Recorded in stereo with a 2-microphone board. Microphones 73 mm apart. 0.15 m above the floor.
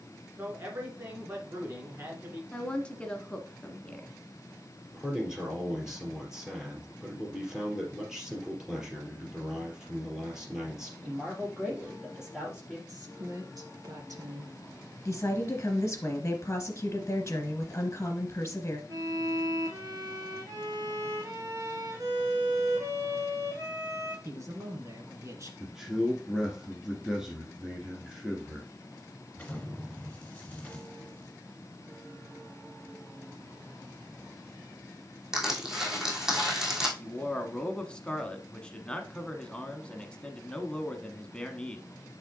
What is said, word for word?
So everything but brooding had to be... I want to get a hook from here. Partings are always somewhat sad, but it will be found that much simple pleasure is derived from the last nights. He marveled greatly that the scouts did split that time. Deciding to come this way, they prosecuted their journey with uncommon perseverance. He was alone there when he had... The chill breath of the desert made him shiver. He wore a robe of scarlet which did not cover his arms and extended no lower than his bare knee.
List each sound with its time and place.
0.4 s a man speaking: 35° right (ahead or behind), 1.8 m
2.5 s a woman speaking: 15° left (ahead or behind), 1.1 m
4.9 s a man speaking: 5° right (ahead or behind), 3 m
11.0 s a man speaking: 5° right (ahead or behind), 3.5 m
12.9 s a woman speaking: 55° right (ahead or behind), 2.5 m
15.1 s a woman speaking: 30° left (ahead or behind), 1.5 m
18.9 s a violin: 45° right (ahead or behind), 2.5 m
24.2 s a man speaking: 45° right (ahead or behind), 2 m
25.6 s a man speaking: 5° right (ahead or behind), 1.6 m
29.3 s an explosion: 20° left (ahead or behind), 1.8 m
35.3 s crushing: 5° right (ahead or behind), 2.5 m
37.0 s a man speaking: 15° left (ahead or behind), 1.0 m